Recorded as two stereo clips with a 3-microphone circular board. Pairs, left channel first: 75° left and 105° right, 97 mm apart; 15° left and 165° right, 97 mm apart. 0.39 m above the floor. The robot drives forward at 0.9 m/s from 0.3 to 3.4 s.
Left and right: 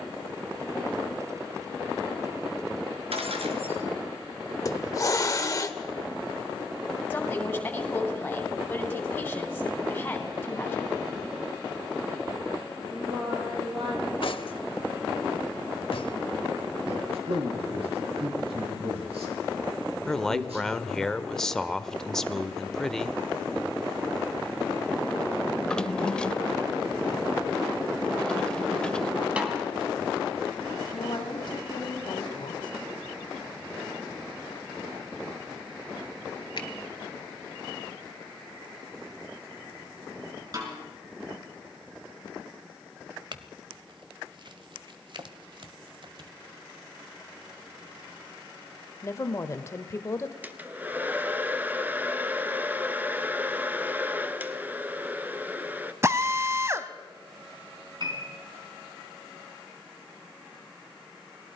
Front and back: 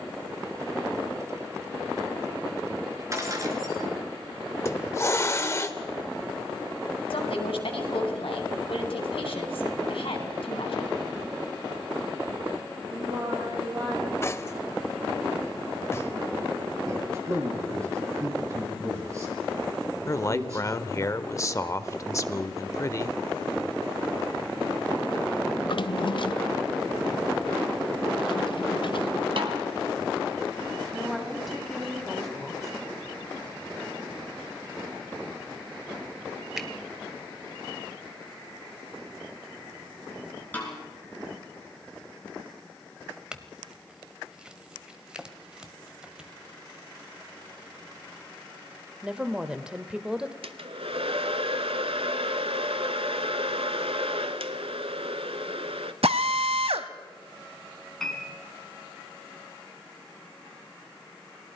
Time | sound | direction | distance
3.1 | breaking glass | 105° right | 3 m
4.7 | a hiss | 55° left | 1.2 m
7.1 | a woman speaking | 5° left | 4 m
12.9 | singing | 135° right | 8.5 m
14.2 | cutlery clinking | 75° left | 0.8 m
16.9 | a man speaking | 105° right | 6.5 m
20.1 | a man speaking | 10° right | 0.9 m
25.6 | a drawer | 5° right | 0.5 m
29.4 | a snare drum | straight behind | 2.5 m
30.9 | a woman speaking | 105° left | 2.5 m
36.6 | a finger snap | 110° left | 1.8 m
40.5 | a snare drum | 55° right | 5 m
43.3 | a clink | 85° right | 1.3 m
49.0 | a woman speaking | 120° left | 1.3 m
50.4 | a hair dryer | 175° right | 0.9 m
56.0 | a drill | 165° right | 0.8 m
58.0 | a piano | 70° right | 4.5 m